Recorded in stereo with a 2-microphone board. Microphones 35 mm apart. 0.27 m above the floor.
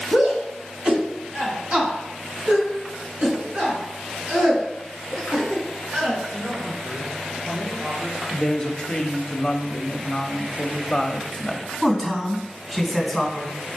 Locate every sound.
0.1 s a shout: 30° right (ahead or behind), 1.8 m; by 6.2 s 50° right (ahead or behind), 4.5 m
6.3 s a man speaking: 35° right (ahead or behind), 3 m
8.3 s a woman speaking: 25° left (ahead or behind), 0.9 m
11.8 s a man speaking: centre (ahead or behind), 2.5 m